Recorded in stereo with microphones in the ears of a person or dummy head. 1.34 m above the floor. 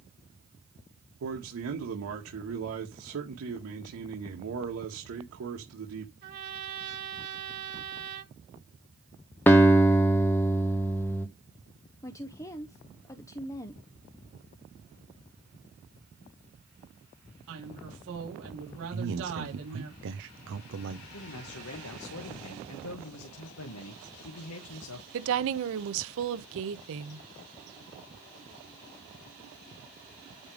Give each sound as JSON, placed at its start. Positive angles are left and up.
{"t": 1.2, "sound": "a man speaking", "side_deg": -75, "distance_m": 1.8}
{"t": 6.2, "sound": "a trumpet", "side_deg": -50, "distance_m": 2.0}
{"t": 9.5, "sound": "a guitar", "side_deg": 5, "distance_m": 0.6}
{"t": 12.0, "sound": "a woman speaking", "side_deg": 15, "distance_m": 0.5}
{"t": 17.5, "sound": "a woman speaking", "side_deg": -75, "distance_m": 2.5}
{"t": 18.9, "sound": "a man speaking", "side_deg": -65, "distance_m": 0.9}
{"t": 21.1, "sound": "a man speaking", "side_deg": 85, "distance_m": 1.4}
{"t": 25.1, "sound": "a woman speaking", "side_deg": -75, "distance_m": 1.0}